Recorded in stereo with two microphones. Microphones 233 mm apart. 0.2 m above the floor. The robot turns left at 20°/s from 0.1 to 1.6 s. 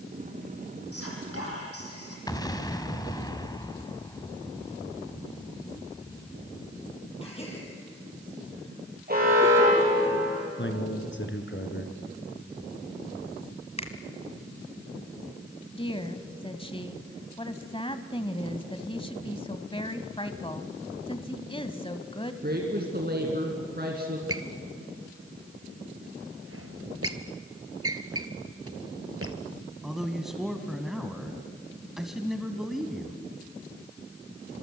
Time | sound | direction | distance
0.9 | whispering | 80° left | 7.5 m
2.3 | an explosion | 15° left (ahead or behind) | 1.4 m
7.2 | a gasp | 25° left (ahead or behind) | 5.5 m
9.1 | an alarm | 40° right (ahead or behind) | 9 m
10.6 | a man speaking | 55° left (ahead or behind) | 2.5 m
13.8 | a finger snap | 25° left (ahead or behind) | 1.4 m
15.8 | a woman speaking | 25° left (ahead or behind) | 1.2 m
22.4 | a woman speaking | 45° right (ahead or behind) | 2.5 m
24.3 | a squeak | 75° right (ahead or behind) | 1.4 m
29.8 | a man speaking | centre (ahead or behind) | 1.3 m